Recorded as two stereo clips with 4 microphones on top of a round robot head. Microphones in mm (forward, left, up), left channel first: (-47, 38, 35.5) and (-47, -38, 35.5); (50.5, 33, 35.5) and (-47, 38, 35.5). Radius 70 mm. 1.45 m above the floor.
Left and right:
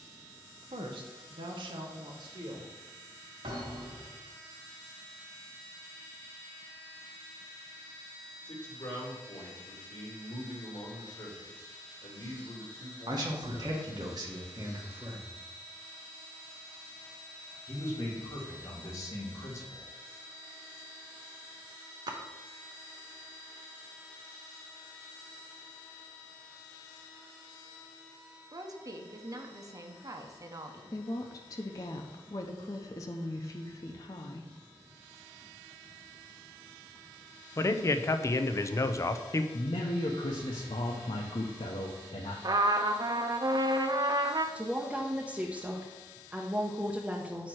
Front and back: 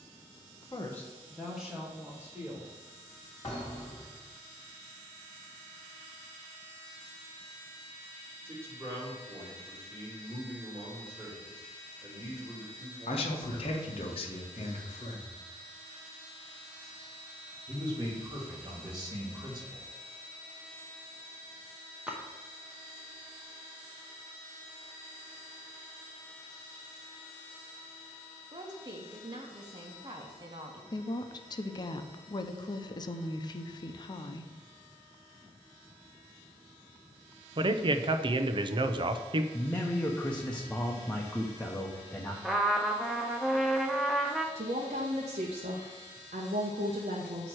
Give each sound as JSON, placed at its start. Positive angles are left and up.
{"t": 0.6, "sound": "a woman speaking", "azimuth_deg": -60, "distance_m": 0.7}
{"t": 3.4, "sound": "a thud", "azimuth_deg": -70, "distance_m": 3.5}
{"t": 8.4, "sound": "a man speaking", "azimuth_deg": 115, "distance_m": 4.0}
{"t": 13.1, "sound": "a man speaking", "azimuth_deg": -40, "distance_m": 1.3}
{"t": 17.7, "sound": "a man speaking", "azimuth_deg": 135, "distance_m": 3.0}
{"t": 22.1, "sound": "a splash", "azimuth_deg": -100, "distance_m": 0.8}
{"t": 28.5, "sound": "a woman speaking", "azimuth_deg": -130, "distance_m": 1.1}
{"t": 30.9, "sound": "a woman speaking", "azimuth_deg": 40, "distance_m": 0.7}
{"t": 37.6, "sound": "a man speaking", "azimuth_deg": 140, "distance_m": 0.6}
{"t": 39.5, "sound": "a man speaking", "azimuth_deg": 75, "distance_m": 0.9}
{"t": 42.4, "sound": "a trumpet", "azimuth_deg": -95, "distance_m": 0.6}
{"t": 44.5, "sound": "a woman speaking", "azimuth_deg": -165, "distance_m": 0.8}